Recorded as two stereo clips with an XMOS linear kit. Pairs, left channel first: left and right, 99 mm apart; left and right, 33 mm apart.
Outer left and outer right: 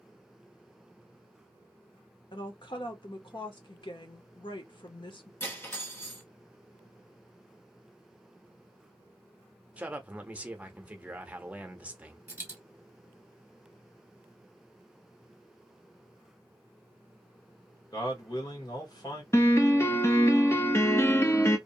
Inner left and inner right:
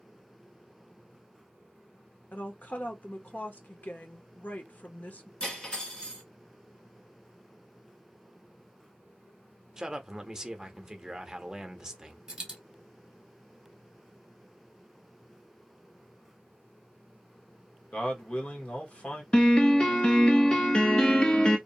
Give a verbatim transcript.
And I'll cut out the McCloskey gang right from this. Shut up and let me see if I can figure out how to land this thing. God willing, I'll find...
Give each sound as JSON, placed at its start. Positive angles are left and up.
{"t": 2.3, "sound": "a woman speaking", "side_deg": 55, "distance_m": 0.7}
{"t": 5.4, "sound": "cutlery clinking", "side_deg": 20, "distance_m": 0.9}
{"t": 9.8, "sound": "a man speaking", "side_deg": -15, "distance_m": 0.6}
{"t": 12.3, "sound": "a dropped coin", "side_deg": -20, "distance_m": 1.1}
{"t": 17.9, "sound": "a man speaking", "side_deg": 40, "distance_m": 1.2}
{"t": 19.3, "sound": "a piano", "side_deg": 25, "distance_m": 0.6}